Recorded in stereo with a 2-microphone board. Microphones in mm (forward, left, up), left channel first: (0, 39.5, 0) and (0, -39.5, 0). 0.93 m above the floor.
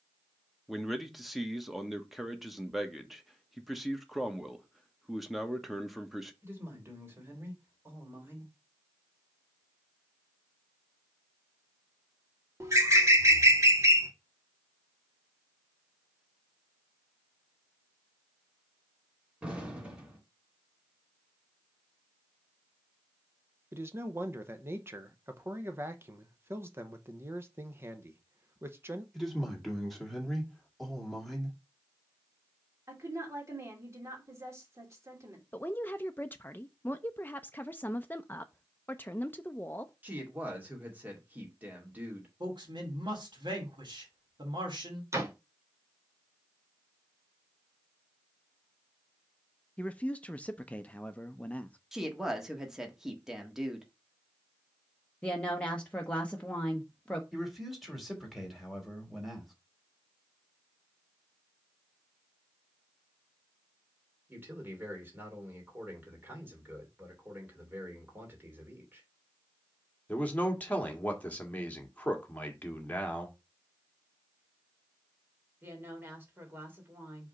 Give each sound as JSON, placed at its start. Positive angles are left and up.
{"t": 0.7, "sound": "a man speaking", "side_deg": 0, "distance_m": 1.2}
{"t": 6.4, "sound": "a man speaking", "side_deg": -30, "distance_m": 3.0}
{"t": 12.6, "sound": "a bird", "side_deg": -35, "distance_m": 1.6}
{"t": 19.4, "sound": "an explosion", "side_deg": -15, "distance_m": 2.5}
{"t": 23.7, "sound": "a man speaking", "side_deg": -30, "distance_m": 0.9}
{"t": 29.1, "sound": "a man speaking", "side_deg": 5, "distance_m": 2.5}
{"t": 32.9, "sound": "a woman speaking", "side_deg": -35, "distance_m": 3.0}
{"t": 35.5, "sound": "a woman speaking", "side_deg": 25, "distance_m": 0.5}
{"t": 40.0, "sound": "a woman speaking", "side_deg": -20, "distance_m": 2.5}
{"t": 42.4, "sound": "a man speaking", "side_deg": -70, "distance_m": 3.0}
{"t": 45.1, "sound": "a door slam", "side_deg": -40, "distance_m": 1.9}
{"t": 49.8, "sound": "a man speaking", "side_deg": 15, "distance_m": 0.6}
{"t": 51.9, "sound": "a woman speaking", "side_deg": -5, "distance_m": 1.5}
{"t": 55.2, "sound": "a woman speaking", "side_deg": 15, "distance_m": 1.0}
{"t": 57.3, "sound": "a man speaking", "side_deg": 0, "distance_m": 2.5}
{"t": 64.3, "sound": "a man speaking", "side_deg": -25, "distance_m": 3.0}
{"t": 70.1, "sound": "a man speaking", "side_deg": 20, "distance_m": 1.7}
{"t": 75.6, "sound": "a woman speaking", "side_deg": -25, "distance_m": 3.0}